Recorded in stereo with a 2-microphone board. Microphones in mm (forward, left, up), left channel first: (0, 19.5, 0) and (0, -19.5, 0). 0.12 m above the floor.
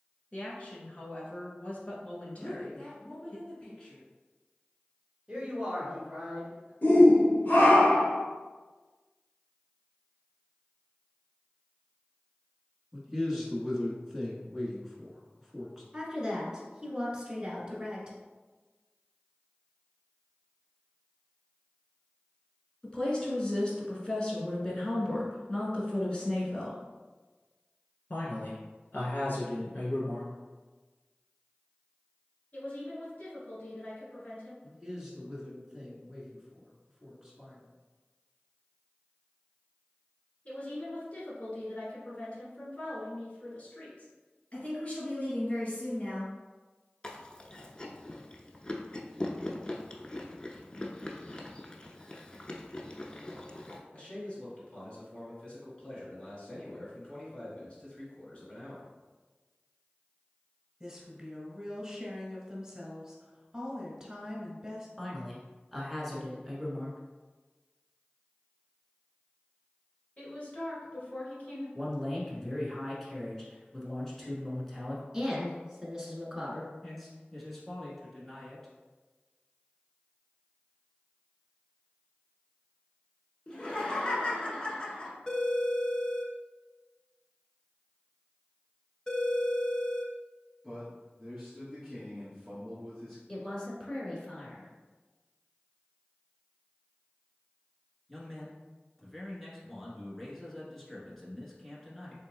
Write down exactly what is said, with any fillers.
The action, however, was but momentary. It "Here you are," he cried. What is the withered thing waiting for before ex- After that, he walked straight out to brag to The place to resist the professor would have been Hamburg, not the foot of Snæfell. Finally, I hazarded a remark. It was even with difficulty that I could prevent him. What is the withered thing waiting for before expiring? It was even with difficulty that I could prevent him from following me through the streets. I think we shall be leaving very soon now. A shave is looked upon as a form of physical pleasure and lasts anywhere from twenty-five minutes to three quarters of an hour. This would be a real sharing of themselves, all their time and best. Finally, I hazarded a remark. It was dark before he came. One lank and very high carriage with longitudinal metallic. And, said Missus Micawber, hence it is folly to deny it. But there stood the king and fumbled with his. It was a prairie fire. Young men, the very next one who raises a disturbance in this camp tonight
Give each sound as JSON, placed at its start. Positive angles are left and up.
{"t": 0.3, "sound": "a woman speaking", "side_deg": 35, "distance_m": 1.2}
{"t": 2.4, "sound": "a woman speaking", "side_deg": 20, "distance_m": 1.4}
{"t": 5.3, "sound": "a man speaking", "side_deg": -15, "distance_m": 1.7}
{"t": 6.8, "sound": "a shout", "side_deg": 40, "distance_m": 1.8}
{"t": 12.9, "sound": "a man speaking", "side_deg": -5, "distance_m": 1.1}
{"t": 15.9, "sound": "a woman speaking", "side_deg": -25, "distance_m": 1.2}
{"t": 22.8, "sound": "a woman speaking", "side_deg": 20, "distance_m": 1.3}
{"t": 28.1, "sound": "a woman speaking", "side_deg": 55, "distance_m": 2.0}
{"t": 32.5, "sound": "a woman speaking", "side_deg": 45, "distance_m": 1.9}
{"t": 34.6, "sound": "a man speaking", "side_deg": -10, "distance_m": 1.6}
{"t": 40.5, "sound": "a woman speaking", "side_deg": 35, "distance_m": 1.5}
{"t": 44.5, "sound": "a woman speaking", "side_deg": 35, "distance_m": 1.6}
{"t": 47.0, "sound": "chewing", "side_deg": 20, "distance_m": 0.5}
{"t": 53.9, "sound": "a man speaking", "side_deg": 30, "distance_m": 1.9}
{"t": 60.8, "sound": "a woman speaking", "side_deg": -20, "distance_m": 1.3}
{"t": 65.0, "sound": "a woman speaking", "side_deg": 0, "distance_m": 1.1}
{"t": 70.2, "sound": "a woman speaking", "side_deg": 35, "distance_m": 1.9}
{"t": 71.8, "sound": "a man speaking", "side_deg": 10, "distance_m": 1.1}
{"t": 75.1, "sound": "a woman speaking", "side_deg": -10, "distance_m": 1.1}
{"t": 76.8, "sound": "a man speaking", "side_deg": 0, "distance_m": 1.3}
{"t": 83.5, "sound": "laughter", "side_deg": 25, "distance_m": 1.1}
{"t": 85.3, "sound": "a phone ringing", "side_deg": 15, "distance_m": 0.9}
{"t": 90.6, "sound": "a man speaking", "side_deg": 0, "distance_m": 1.9}
{"t": 93.3, "sound": "a woman speaking", "side_deg": 15, "distance_m": 1.0}
{"t": 98.1, "sound": "a man speaking", "side_deg": 5, "distance_m": 1.3}